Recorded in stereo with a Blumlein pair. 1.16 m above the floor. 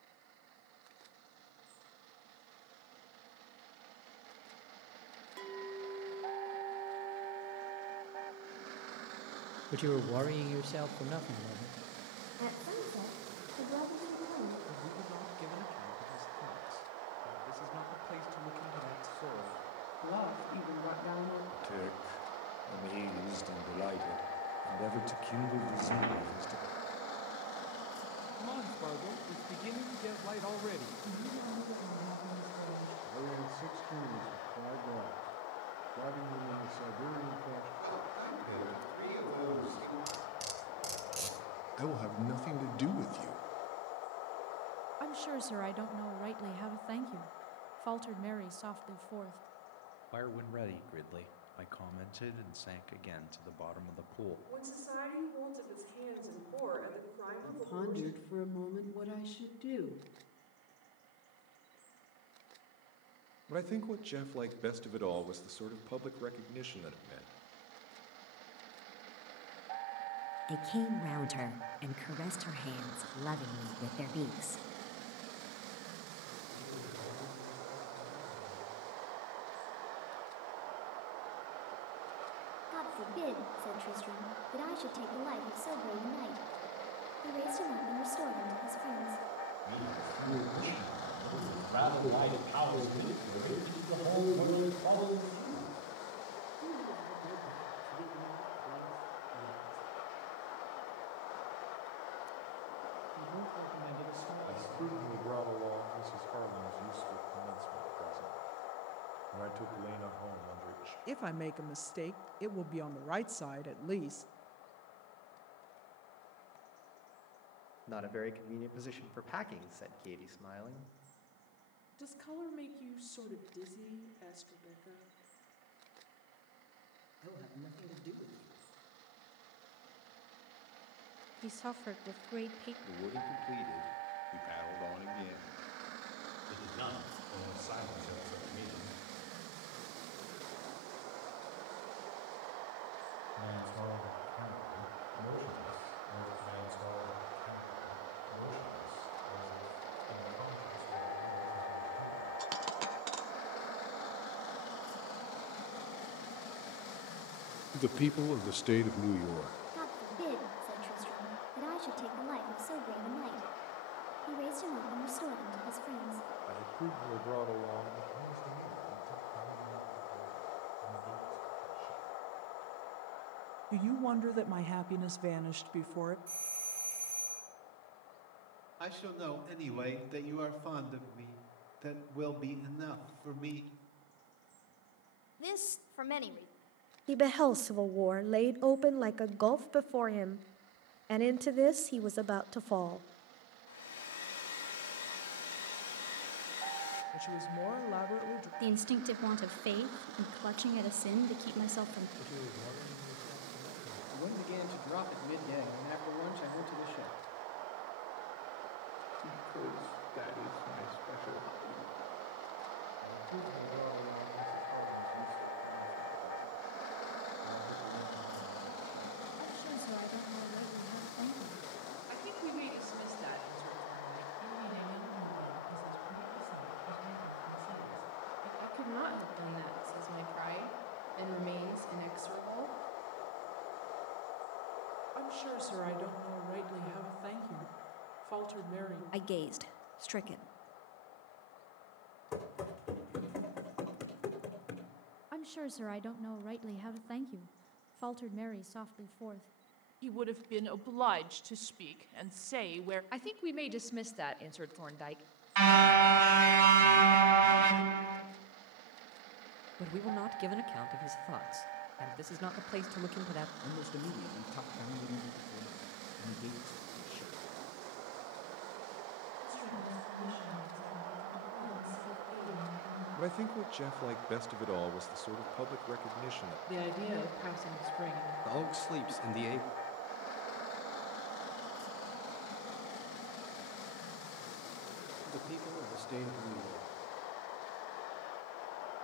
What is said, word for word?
But you were worrying yourself for nothing, wasn't it? At sunset, the brother was alone. But we were not given account of his thoughts. This is not the place to look into that soul. Love even got down on Turk, amazed and delighted, endeavored to kindle the zeal of his devotion. Come on, Spargo, it's beginning to get light already. I ran six journeys with five dogs, driving them in the Siberian Cross. Three of those. I will have nothing to do with you. I'm sure, sir, I don't know rightly how to thank you, faltered Mary softly forth. Fire when ready, Gridley, I commented and sank again to the bottom of the pool. When society holds up its hands in horror at the crime of the pondered for a moment what I should do. But I think what Jeff liked best of it all was the sort of public recognition that it meant. They came round her and caressed her hands lovingly with their beaks. God forbid, said Tristram, that I should take the life of so great a knight. He raised him up and restored him to his friends. Rather light and powers with it, the whole world follows you. I prudently brought along Missus Harlan's useful commencement present, and I took Lena home under it. If I make a mistake, it will be on the right side at least. Not a very convenient position for packing, said Katie, smiling. Does color make you sort of dizzy? Asked Rebecca. I will have nothing to do with it. He suffered with great pain. The wooding completed, we paddled on again. It did not own silence at such meeting. Man's hard chemical, motionless, as man's hard chemical, motionless, as if unconscious or the people of the state of New York. God forbid, said Tristram, that I should take the life of so great a knight. He raised him up and restored him to his friends. I had prudently brought along the promised and took Do you wonder that my happiness vanished before it? I shall know anyway that you are fond of me. That will be enough for me. This for many reasons. He beheld civil war laid open like a gulf before him, and into this he was about to fall. Which was more elaborately... The instinctive want of faith and clutching at a sin to keep myself from... The wind began to drop at midday, and after lunch I went to the shop. Because that is my special hobby. I think we may dismiss that in terms of I could not have done that, says my pride, and remains inexorable. I'm sure, sir, I don't know rightly how to thank you, faltered Mary. I gazed, stricken. I'm sure, sir, I don't know rightly how to thank you, faltered Mary softly forth. You would have been obliged to speak and say where... I think we may dismiss that, answered Thorndyke. But we will not give an account of his thoughts, and this is not the place to look into that. Almost immediately, top down the window before and the gates were shut. But I think what Jeff liked best of it all was the sort of public recognition of the idea of passing spring. The oak sleeps in the ape. The people of the state of New York.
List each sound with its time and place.
5.4 s a clink: 45° right, 1.4 m
9.7 s a man speaking: 35° right, 1.3 m
12.4 s a woman speaking: 60° right, 1.7 m
14.7 s a man speaking: 45° right, 1.7 m
20.0 s a woman speaking: 55° left, 1.6 m
21.5 s a man speaking: 35° left, 1.5 m
25.6 s a squeak: 65° right, 5 m
28.4 s a man speaking: 25° left, 1.4 m
31.0 s a woman speaking: 65° right, 4.5 m
33.0 s a man speaking: 35° right, 1.7 m
37.8 s a man speaking: 60° right, 5.5 m
40.1 s cutlery clinking: 20° right, 3 m
41.8 s a man speaking: 25° left, 1.1 m
45.0 s a woman speaking: 35° right, 0.6 m
50.1 s a man speaking: 60° left, 0.7 m
54.5 s a woman speaking: 55° right, 5.5 m
57.4 s a woman speaking: 35° left, 2.5 m
63.5 s a man speaking: 35° right, 1.6 m
70.5 s a woman speaking: 10° left, 1.4 m
76.5 s a man speaking: 65° right, 5.5 m
82.7 s a woman speaking: 15° right, 3 m
89.7 s a man speaking: 65° right, 5.5 m
96.6 s a man speaking: 30° right, 3.5 m
103.2 s a man speaking: 55° right, 1.5 m
104.5 s a man speaking: 40° right, 2.5 m
111.1 s a woman speaking: 10° right, 0.7 m
117.9 s a man speaking: 20° left, 1.8 m
122.0 s a woman speaking: straight ahead, 3 m
127.2 s a man speaking: 40° right, 3 m
131.4 s a woman speaking: 20° right, 0.7 m
132.8 s a man speaking: 35° left, 1.6 m
136.5 s a man speaking: 50° right, 4 m
143.4 s a man speaking: 45° right, 5 m
146.4 s a man speaking: 50° right, 5 m
152.4 s a dropped coin: 35° right, 1.6 m
157.7 s a man speaking: 30° left, 0.6 m
159.7 s a woman speaking: 5° right, 2.5 m
166.5 s a man speaking: 40° left, 1.2 m
168.1 s a man speaking: 25° right, 3.5 m
173.7 s a woman speaking: 50° right, 0.5 m
176.3 s a doorbell: 60° right, 5.5 m
178.8 s a man speaking: 35° right, 3 m
185.4 s a woman speaking: 60° left, 0.7 m
187.1 s a woman speaking: 35° right, 0.6 m
193.7 s a hair dryer: 65° left, 1.5 m
197.1 s a woman speaking: 55° left, 1.0 m
198.6 s a woman speaking: 60° right, 0.7 m
202.2 s a man speaking: 35° left, 2.5 m
204.1 s a man speaking: 55° left, 1.6 m
209.2 s a man speaking: 25° left, 2.5 m
213.0 s a man speaking: 65° right, 1.4 m
219.4 s a woman speaking: 60° left, 1.4 m
222.1 s a woman speaking: 50° right, 3.5 m
224.4 s a woman speaking: 50° right, 5 m
228.6 s a woman speaking: 55° right, 2.5 m
235.2 s a woman speaking: 30° right, 3 m
239.1 s a woman speaking: 50° left, 0.6 m
242.3 s running footsteps: 20° left, 3.5 m
245.3 s a woman speaking: 10° right, 0.6 m
250.0 s a woman speaking: 40° right, 0.7 m
253.1 s a woman speaking: straight ahead, 1.0 m
255.6 s a car horn: 50° right, 4 m
259.8 s a man speaking: 40° right, 0.9 m
263.6 s a man speaking: 35° left, 1.3 m
269.4 s a woman speaking: 50° right, 4.5 m
273.2 s a man speaking: 30° right, 0.7 m
276.7 s a woman speaking: straight ahead, 2.5 m
278.4 s a man speaking: 25° left, 1.1 m
285.3 s a man speaking: 10° right, 2.5 m